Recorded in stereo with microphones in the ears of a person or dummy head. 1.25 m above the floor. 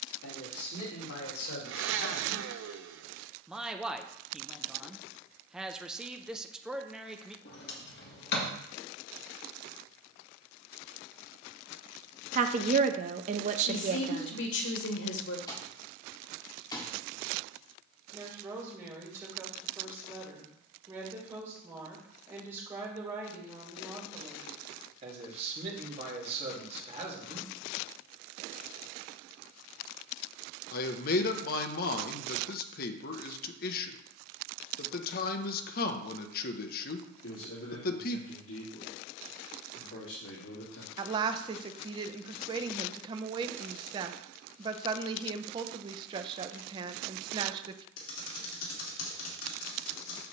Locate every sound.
0.2 s a man speaking: 75° left (ahead or behind), 2.5 m; by 2.5 s 70° left (ahead or behind), 2 m
1.6 s a blender: 75° right (ahead or behind), 0.6 m
3.5 s a man speaking: centre (ahead or behind), 0.6 m
7.5 s a sliding door: 65° left (ahead or behind), 1.6 m
12.3 s a woman speaking: 35° right (ahead or behind), 0.6 m
13.7 s a woman speaking: 65° left (ahead or behind), 1.5 m
15.5 s an alarm clock: 25° left (ahead or behind), 1.7 m
18.1 s a woman speaking: 15° right (ahead or behind), 4 m
25.0 s a man speaking: 30° right (ahead or behind), 2.5 m
30.7 s a man speaking: 55° left (ahead or behind), 0.9 m
37.2 s a man speaking: 75° left (ahead or behind), 2.5 m
41.0 s a woman speaking: 20° right (ahead or behind), 0.7 m
48.0 s typing on a keyboard: 85° left, 2 m